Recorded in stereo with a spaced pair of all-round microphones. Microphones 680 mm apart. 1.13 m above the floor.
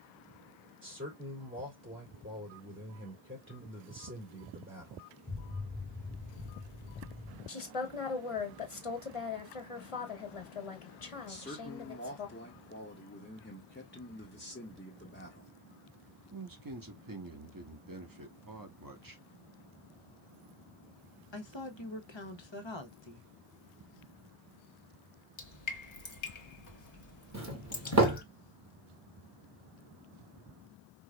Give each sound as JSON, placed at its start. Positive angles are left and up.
{"t": 0.8, "sound": "a man speaking", "side_deg": -20, "distance_m": 2.5}
{"t": 5.3, "sound": "an explosion", "side_deg": -20, "distance_m": 1.8}
{"t": 7.5, "sound": "a woman speaking", "side_deg": 50, "distance_m": 1.1}
{"t": 11.3, "sound": "a man speaking", "side_deg": 15, "distance_m": 1.0}
{"t": 16.3, "sound": "a man speaking", "side_deg": -30, "distance_m": 0.8}
{"t": 21.3, "sound": "a woman speaking", "side_deg": 40, "distance_m": 0.8}
{"t": 25.4, "sound": "dripping", "side_deg": 65, "distance_m": 1.1}
{"t": 27.3, "sound": "a doorbell", "side_deg": -25, "distance_m": 0.9}